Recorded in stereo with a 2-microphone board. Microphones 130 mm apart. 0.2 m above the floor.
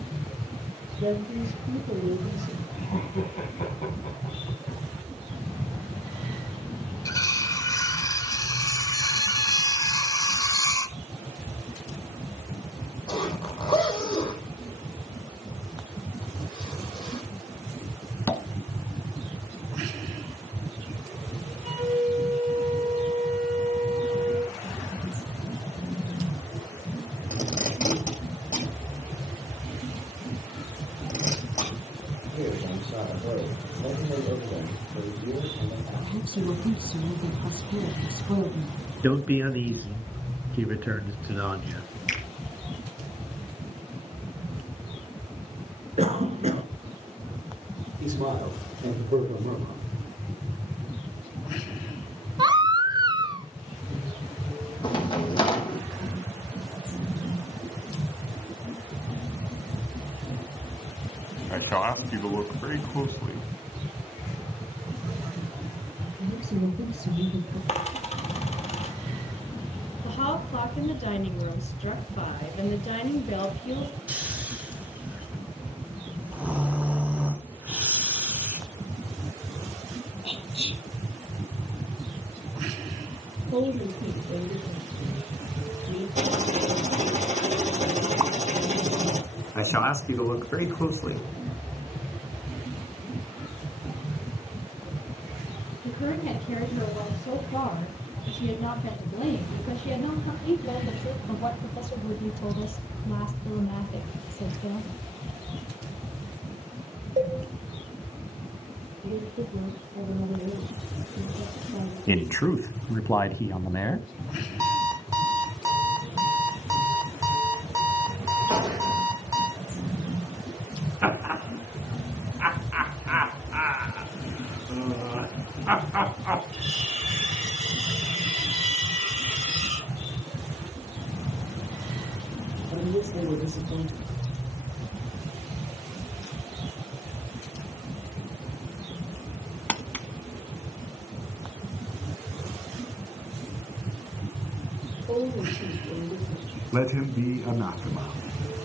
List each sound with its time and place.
1.0 s a woman speaking: 65° right (ahead or behind), 8.5 m
2.7 s laughter: 70° left (ahead or behind), 5.5 m
7.0 s cutlery clinking: 30° left (ahead or behind), 0.9 m
13.1 s a zipper: 40° left (ahead or behind), 6 m
18.3 s tapping: 20° left (ahead or behind), 1.8 m
21.6 s a flute: 70° right (ahead or behind), 2.5 m
27.3 s tape being pulled: 80° left, 5.5 m
32.3 s a man speaking: 45° right (ahead or behind), 7 m
36.0 s a woman speaking: 45° right (ahead or behind), 2.0 m
39.0 s a man speaking: 10° right (ahead or behind), 1.9 m
42.1 s a finger snap: 75° left (ahead or behind), 4.5 m
46.0 s a cough: 60° right (ahead or behind), 3 m
48.0 s a man speaking: 80° right, 10 m
52.4 s a baby crying: 35° right (ahead or behind), 1.3 m
54.8 s a crack: 40° left (ahead or behind), 4.5 m
61.5 s a man speaking: 15° left (ahead or behind), 1.0 m
66.2 s a woman speaking: 50° right (ahead or behind), 8.5 m
67.7 s a dropped coin: 60° left (ahead or behind), 1.4 m
70.0 s a woman speaking: 60° left (ahead or behind), 2.5 m
74.1 s snoring: 10° right (ahead or behind), 2 m
80.2 s whispering: 50° left (ahead or behind), 2.5 m
83.5 s a woman speaking: 70° right (ahead or behind), 4 m
86.2 s typing on a keyboard: 65° right (ahead or behind), 8 m
88.2 s a pop: 30° right (ahead or behind), 1.1 m
89.5 s a man speaking: 20° left (ahead or behind), 1.9 m
95.8 s a woman speaking: 65° left (ahead or behind), 3.5 m
100.4 s a woman speaking: 45° left (ahead or behind), 5 m
107.2 s a cowbell: 65° right (ahead or behind), 10 m
109.0 s a woman speaking: 80° right, 6 m
112.1 s a man speaking: 20° left (ahead or behind), 1.0 m
114.6 s an alarm clock: 25° right (ahead or behind), 3 m
118.5 s a gunshot: 30° right (ahead or behind), 3 m
121.0 s laughter: 15° right (ahead or behind), 1.8 m
126.5 s cutlery clinking: 50° right (ahead or behind), 9.5 m
132.7 s a man speaking: 55° right (ahead or behind), 7.5 m
139.7 s crumpling: 10° left (ahead or behind), 1.2 m
145.0 s a woman speaking: 35° right (ahead or behind), 4.5 m
146.7 s a man speaking: 20° right (ahead or behind), 2 m